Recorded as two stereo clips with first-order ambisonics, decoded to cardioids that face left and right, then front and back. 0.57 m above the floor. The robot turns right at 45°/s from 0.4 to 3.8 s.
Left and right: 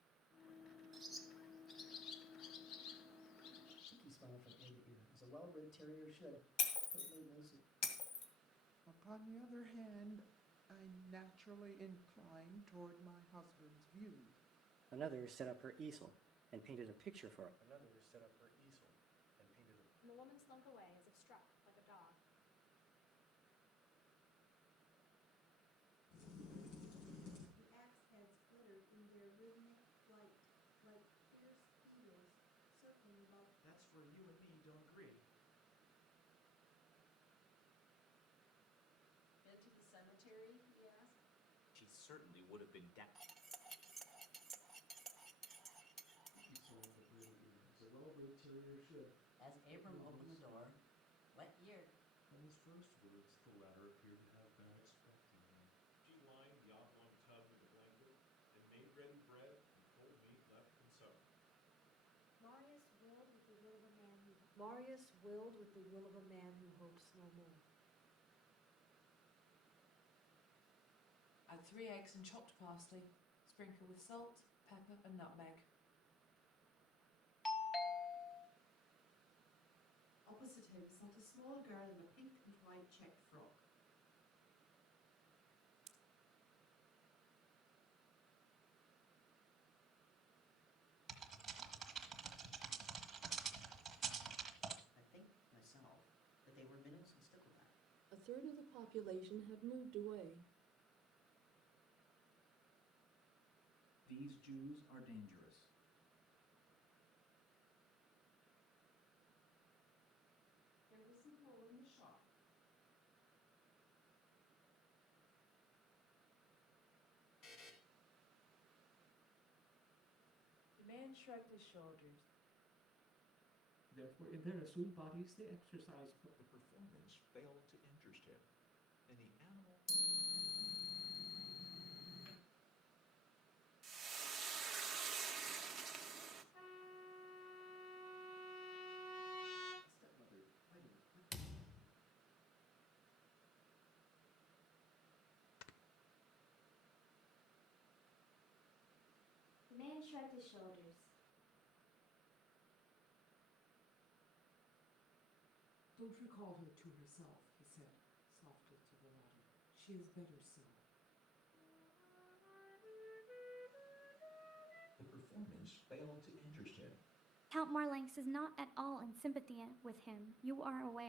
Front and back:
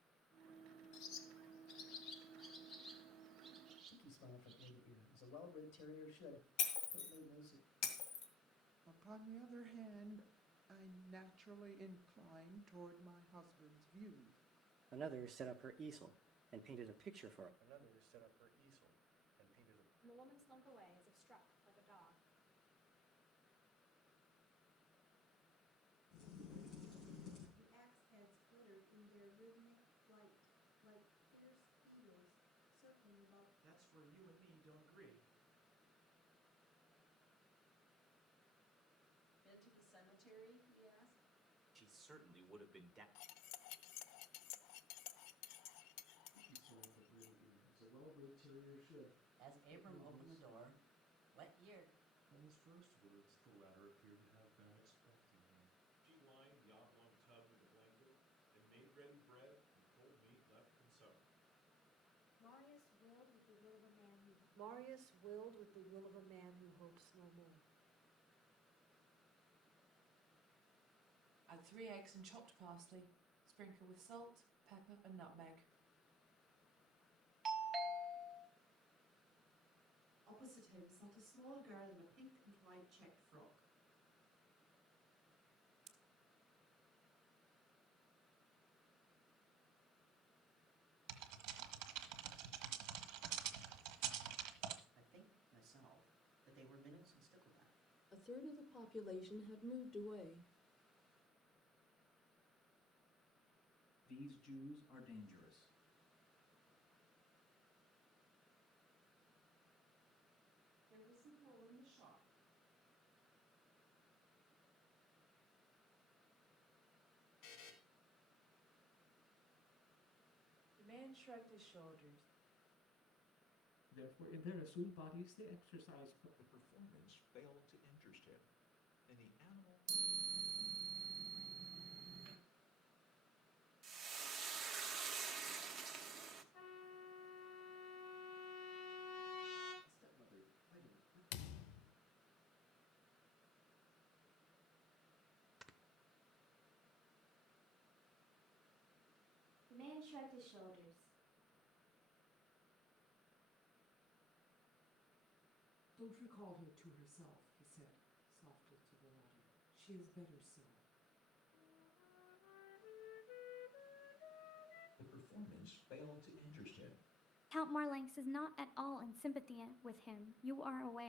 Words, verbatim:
As a well-bred terrier should. Upon the other hand, I'm naturally inclined toward my husband's views. Another set up her easel and painted a picture for her. Another set up her easel and painted a... And the woman slunk away as if struck, like a dog. The axe heads glittered in their rhythmic flight, like fierce eagles circling above. That's where you and me don't agree. Been to the cemetery, he asked. She certainly would have been down. As a well-bred terrier should. As Abram opened the door, wet ear. And his first words, the latter appeared to have been expecting him. She lined the oblong tub with a blanket and made ready bread and cold meat left and supper. Marius willed with the will of a man who Marius willed with the will of a man who hopes no more. Add three eggs and chopped parsley. Sprinkle with salt, pepper, and nutmeg. Opposite him sat a small girl in a pink and white checked frock. I think myself that they were minnows and stickleback. A third of the population had moved away. These Jews are dangerous. There was a hole in the shop. The man shrugged his shoulders. Therefore, in their assumed bodies, they exercise. But the performance failed to interest him, and the animal. The man shrugged his shoulders. Don't recall her to herself, he said softly to the latter. She is better so. The performance failed to interest him. Count Marlanx is not at all in sympathy with him, you are aware.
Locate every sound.
0.9 s a bird: 15° right, 1.1 m; by 4.7 s 110° left, 1.1 m
3.9 s a man speaking: 20° left, 3.5 m
6.6 s breaking glass: 45° left, 2.0 m
8.9 s a woman speaking: 160° right, 1.0 m
14.9 s a man speaking: 135° right, 0.7 m
17.6 s a man speaking: 155° right, 1.8 m
20.0 s a woman speaking: 100° left, 2.0 m
26.1 s a crack: 70° left, 5.5 m
27.6 s a woman speaking: 60° left, 4.5 m
33.6 s a man speaking: 125° left, 6.5 m
39.4 s a woman speaking: 85° left, 3.5 m
41.8 s a man speaking: 105° left, 1.9 m
43.1 s cutlery clinking: straight ahead, 0.8 m
46.3 s a man speaking: 75° left, 5.5 m
49.4 s a man speaking: 150° left, 3 m
52.3 s a man speaking: 130° left, 5 m
56.0 s a man speaking: 120° left, 6 m
62.4 s a woman speaking: 55° left, 3 m
64.5 s a woman speaking: 170° left, 1.9 m
71.5 s a woman speaking: 120° left, 2.5 m
77.5 s a doorbell: 145° left, 1.1 m
80.3 s a woman speaking: 120° left, 7.5 m
85.9 s a pop: 140° right, 1.7 m
91.1 s typing on a keyboard: 165° right, 1.8 m
95.0 s a man speaking: 130° left, 3 m
98.1 s a woman speaking: 75° right, 1.0 m
104.1 s a man speaking: 65° left, 4.5 m
110.9 s a woman speaking: 130° left, 3.5 m
117.4 s a buzzer: 30° left, 2.5 m
120.8 s a woman speaking: 105° left, 2.5 m
123.9 s a man speaking: 5° left, 3 m
126.4 s a man speaking: 30° left, 1.9 m
129.9 s a chime: 155° left, 3 m
133.8 s frying: 150° right, 1.0 m
136.5 s a trumpet: 60° left, 4.5 m
139.8 s a man speaking: 65° left, 3 m
141.3 s a thud: 10° left, 0.6 m
145.6 s snoring: 90° left, 0.6 m
149.7 s a woman speaking: 120° left, 4 m
156.0 s a woman speaking: 90° left, 5.5 m
161.5 s a flute: 10° left, 1.1 m
165.0 s a man speaking: 20° left, 3.5 m
167.5 s a woman speaking: 40° right, 0.6 m